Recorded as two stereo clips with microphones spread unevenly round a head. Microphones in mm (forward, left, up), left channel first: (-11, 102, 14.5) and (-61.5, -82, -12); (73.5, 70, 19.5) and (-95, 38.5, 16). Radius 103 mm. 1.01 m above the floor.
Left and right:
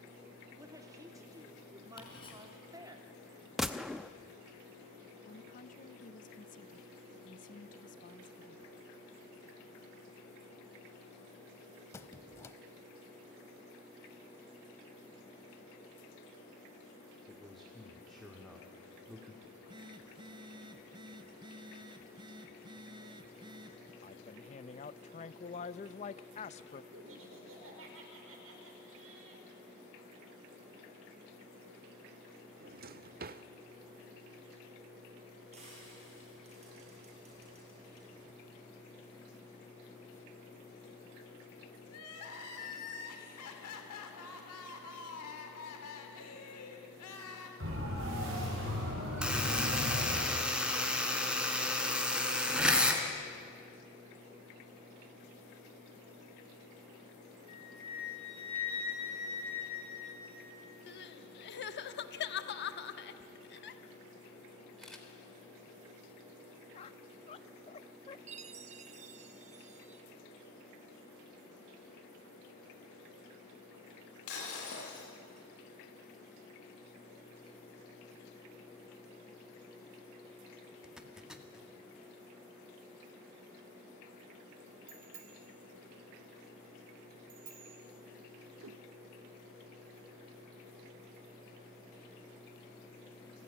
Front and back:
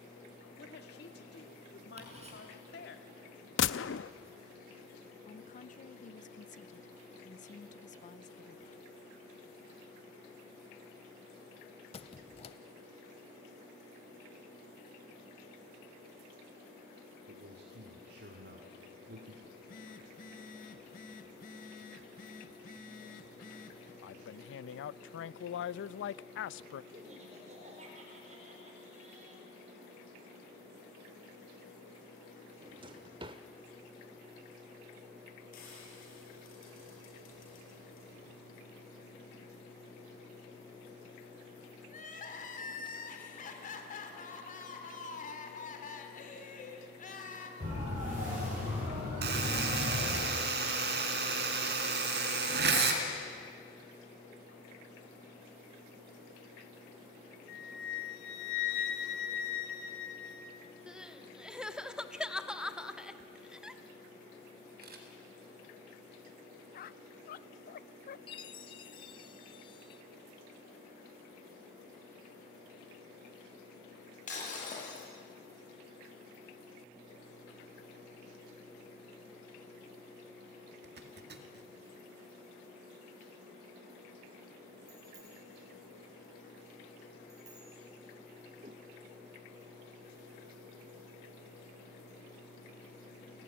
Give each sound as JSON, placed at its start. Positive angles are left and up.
{"t": 0.6, "sound": "a woman speaking", "azimuth_deg": -30, "distance_m": 2.5}
{"t": 2.0, "sound": "ticking", "azimuth_deg": 140, "distance_m": 5.0}
{"t": 3.6, "sound": "a gunshot", "azimuth_deg": -15, "distance_m": 0.6}
{"t": 5.3, "sound": "a woman speaking", "azimuth_deg": 30, "distance_m": 0.9}
{"t": 11.9, "sound": "a squeak", "azimuth_deg": 25, "distance_m": 0.9}
{"t": 17.3, "sound": "a man speaking", "azimuth_deg": 165, "distance_m": 2.5}
{"t": 19.4, "sound": "a phone buzzing", "azimuth_deg": -35, "distance_m": 1.3}
{"t": 24.0, "sound": "a man speaking", "azimuth_deg": 15, "distance_m": 0.5}
{"t": 26.9, "sound": "laughter", "azimuth_deg": -110, "distance_m": 4.5}
{"t": 32.6, "sound": "a drawer", "azimuth_deg": -115, "distance_m": 0.8}
{"t": 35.5, "sound": "frying", "azimuth_deg": -40, "distance_m": 6.5}
{"t": 41.9, "sound": "crying", "azimuth_deg": 50, "distance_m": 3.0}
{"t": 47.6, "sound": "a siren", "azimuth_deg": -115, "distance_m": 7.0}
{"t": 49.2, "sound": "a buzzer", "azimuth_deg": 170, "distance_m": 3.5}
{"t": 57.5, "sound": "a flute", "azimuth_deg": 10, "distance_m": 3.0}
{"t": 60.9, "sound": "crying", "azimuth_deg": 105, "distance_m": 1.2}
{"t": 64.8, "sound": "a camera shutter", "azimuth_deg": 160, "distance_m": 3.5}
{"t": 66.7, "sound": "a squeak", "azimuth_deg": 25, "distance_m": 0.5}
{"t": 68.3, "sound": "a chime", "azimuth_deg": -55, "distance_m": 0.7}
{"t": 74.3, "sound": "breaking glass", "azimuth_deg": 55, "distance_m": 9.5}
{"t": 80.8, "sound": "a zipper", "azimuth_deg": 170, "distance_m": 2.0}
{"t": 84.9, "sound": "a bicycle bell", "azimuth_deg": -95, "distance_m": 3.5}
{"t": 88.6, "sound": "a whoosh", "azimuth_deg": -110, "distance_m": 0.9}